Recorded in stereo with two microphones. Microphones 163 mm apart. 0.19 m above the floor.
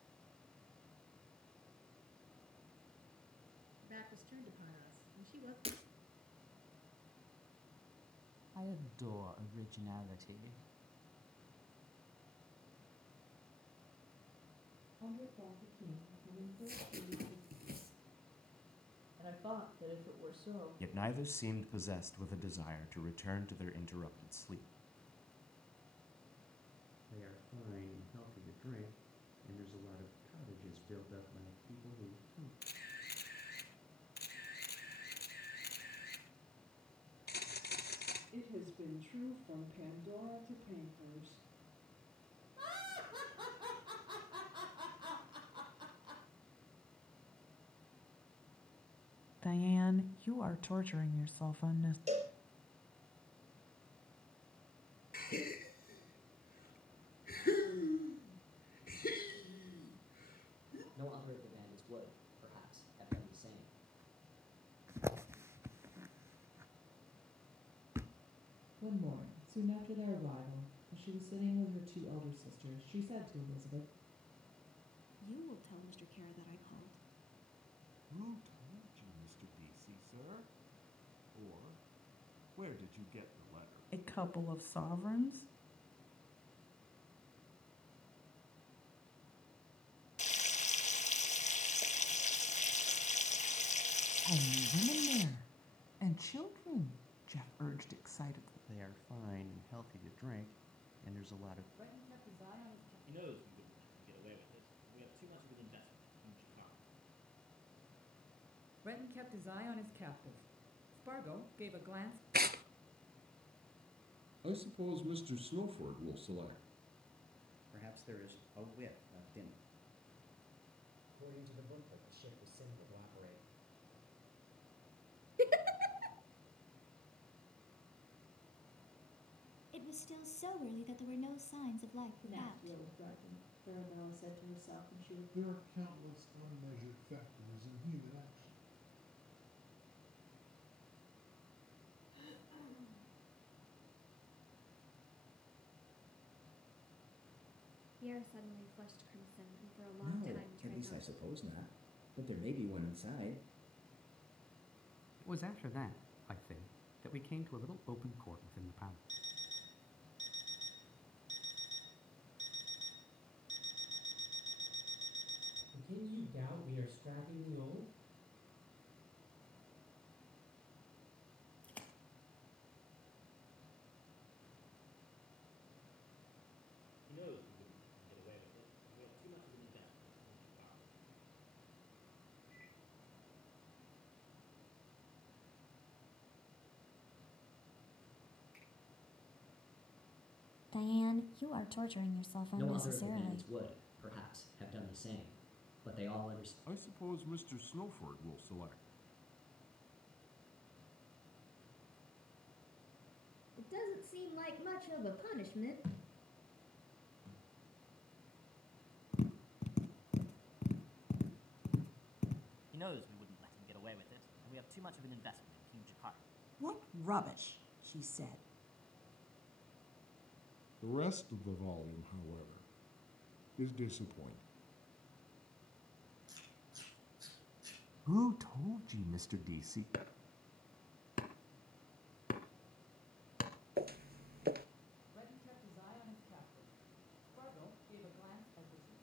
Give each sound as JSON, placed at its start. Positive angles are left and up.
{"t": 3.8, "sound": "a woman speaking", "side_deg": -60, "distance_m": 1.8}
{"t": 5.7, "sound": "breaking glass", "side_deg": -35, "distance_m": 2.0}
{"t": 8.6, "sound": "a woman speaking", "side_deg": -20, "distance_m": 1.2}
{"t": 15.0, "sound": "a woman speaking", "side_deg": -15, "distance_m": 5.0}
{"t": 16.4, "sound": "tape being pulled", "side_deg": -65, "distance_m": 4.0}
{"t": 19.2, "sound": "a woman speaking", "side_deg": -30, "distance_m": 6.5}
{"t": 20.8, "sound": "a man speaking", "side_deg": 15, "distance_m": 1.5}
{"t": 27.1, "sound": "a man speaking", "side_deg": 5, "distance_m": 3.0}
{"t": 32.6, "sound": "a camera shutter", "side_deg": 80, "distance_m": 1.6}
{"t": 38.3, "sound": "a woman speaking", "side_deg": -45, "distance_m": 6.0}
{"t": 42.6, "sound": "laughter", "side_deg": -30, "distance_m": 6.5}
{"t": 49.4, "sound": "a woman speaking", "side_deg": 10, "distance_m": 1.0}
{"t": 52.1, "sound": "a cowbell", "side_deg": -45, "distance_m": 2.5}
{"t": 55.1, "sound": "a gasp", "side_deg": 65, "distance_m": 3.0}
{"t": 61.0, "sound": "a man speaking", "side_deg": -30, "distance_m": 7.5}
{"t": 63.1, "sound": "a thud", "side_deg": -15, "distance_m": 0.7}
{"t": 68.8, "sound": "a woman speaking", "side_deg": -35, "distance_m": 4.0}
{"t": 75.2, "sound": "a woman speaking", "side_deg": 50, "distance_m": 1.9}
{"t": 78.1, "sound": "a man speaking", "side_deg": -40, "distance_m": 1.7}
{"t": 83.9, "sound": "a woman speaking", "side_deg": 10, "distance_m": 1.6}
{"t": 90.2, "sound": "frying", "side_deg": 45, "distance_m": 0.8}
{"t": 94.2, "sound": "a woman speaking", "side_deg": 20, "distance_m": 1.1}
{"t": 98.7, "sound": "a man speaking", "side_deg": 0, "distance_m": 1.0}
{"t": 101.8, "sound": "a man speaking", "side_deg": -15, "distance_m": 8.0}
{"t": 103.1, "sound": "a man speaking", "side_deg": -55, "distance_m": 3.0}
{"t": 108.8, "sound": "a man speaking", "side_deg": -15, "distance_m": 3.0}
{"t": 112.3, "sound": "tearing paper", "side_deg": -75, "distance_m": 0.8}
{"t": 114.4, "sound": "a man speaking", "side_deg": -35, "distance_m": 3.5}
{"t": 117.7, "sound": "a man speaking", "side_deg": -15, "distance_m": 4.5}
{"t": 121.1, "sound": "a man speaking", "side_deg": -75, "distance_m": 5.5}
{"t": 125.4, "sound": "a giggle", "side_deg": -60, "distance_m": 0.9}
{"t": 129.7, "sound": "a woman speaking", "side_deg": 45, "distance_m": 1.8}
{"t": 132.2, "sound": "a woman speaking", "side_deg": 50, "distance_m": 4.5}
{"t": 135.3, "sound": "a man speaking", "side_deg": -65, "distance_m": 4.0}
{"t": 142.1, "sound": "throat clearing", "side_deg": 30, "distance_m": 6.0}
{"t": 148.0, "sound": "a woman speaking", "side_deg": -5, "distance_m": 3.5}
{"t": 150.0, "sound": "a man speaking", "side_deg": -35, "distance_m": 2.5}
{"t": 155.2, "sound": "a man speaking", "side_deg": 10, "distance_m": 1.4}
{"t": 159.1, "sound": "an alarm clock", "side_deg": -45, "distance_m": 1.5}
{"t": 165.7, "sound": "a man speaking", "side_deg": -75, "distance_m": 6.5}
{"t": 171.6, "sound": "a splash", "side_deg": 10, "distance_m": 2.0}
{"t": 177.1, "sound": "a man speaking", "side_deg": 60, "distance_m": 3.5}
{"t": 182.5, "sound": "a microwave", "side_deg": 10, "distance_m": 5.5}
{"t": 188.5, "sound": "a finger snap", "side_deg": -5, "distance_m": 9.5}
{"t": 190.7, "sound": "a woman speaking", "side_deg": 30, "distance_m": 1.2}
{"t": 192.6, "sound": "a man speaking", "side_deg": 5, "distance_m": 7.0}
{"t": 196.7, "sound": "a man speaking", "side_deg": 15, "distance_m": 1.5}
{"t": 203.6, "sound": "a woman speaking", "side_deg": 55, "distance_m": 2.5}
{"t": 205.8, "sound": "a thud", "side_deg": -10, "distance_m": 6.5}
{"t": 209.1, "sound": "tapping", "side_deg": 45, "distance_m": 1.6}
{"t": 212.7, "sound": "a man speaking", "side_deg": -15, "distance_m": 1.0}
{"t": 216.6, "sound": "a woman speaking", "side_deg": -15, "distance_m": 1.6}
{"t": 220.8, "sound": "a man speaking", "side_deg": 45, "distance_m": 1.3}
{"t": 226.3, "sound": "chewing", "side_deg": -25, "distance_m": 8.0}
{"t": 228.1, "sound": "a man speaking", "side_deg": -20, "distance_m": 1.2}
{"t": 229.9, "sound": "chopping", "side_deg": 55, "distance_m": 1.7}
{"t": 233.8, "sound": "footsteps", "side_deg": -70, "distance_m": 0.6}
{"t": 235.1, "sound": "a man speaking", "side_deg": 20, "distance_m": 7.0}